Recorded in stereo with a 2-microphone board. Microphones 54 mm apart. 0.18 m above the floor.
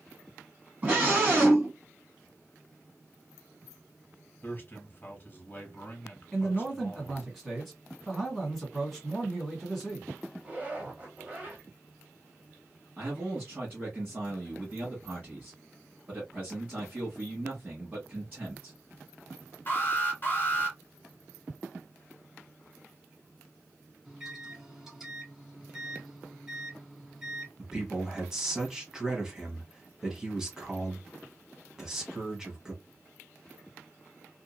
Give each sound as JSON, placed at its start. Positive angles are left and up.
{"t": 0.8, "sound": "a scream", "side_deg": -25, "distance_m": 1.6}
{"t": 4.4, "sound": "a man speaking", "side_deg": 30, "distance_m": 1.8}
{"t": 6.3, "sound": "a man speaking", "side_deg": 0, "distance_m": 1.8}
{"t": 10.4, "sound": "a zipper", "side_deg": -20, "distance_m": 1.8}
{"t": 13.0, "sound": "a man speaking", "side_deg": -30, "distance_m": 1.6}
{"t": 19.7, "sound": "an alarm", "side_deg": 35, "distance_m": 1.9}
{"t": 24.1, "sound": "a microwave", "side_deg": -10, "distance_m": 1.1}
{"t": 27.6, "sound": "a man speaking", "side_deg": -10, "distance_m": 1.0}